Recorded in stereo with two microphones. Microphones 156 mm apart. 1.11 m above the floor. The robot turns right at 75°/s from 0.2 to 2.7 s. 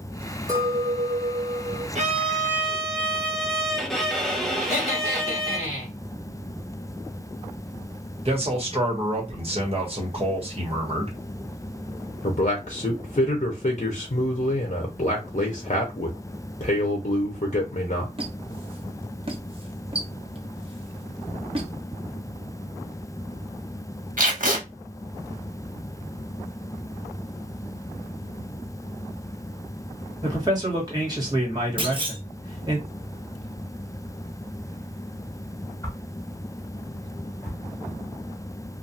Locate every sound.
0.5 s a clink: 160° right, 1.4 m; by 1.9 s 60° right, 1.4 m
1.9 s a violin: 55° right, 0.7 m; by 5.6 s straight ahead, 0.7 m
4.6 s laughter: 55° left (ahead or behind), 1.1 m
8.2 s a man speaking: 40° right (ahead or behind), 1.1 m
12.2 s a man speaking: 50° left (ahead or behind), 0.6 m
18.2 s a squeak: 35° right (ahead or behind), 0.6 m
24.2 s tape being pulled: 60° right (ahead or behind), 1.1 m
30.2 s a man speaking: 25° right (ahead or behind), 1.4 m
31.8 s a clunk: 35° right (ahead or behind), 0.6 m
35.8 s a whoosh: 20° left (ahead or behind), 0.9 m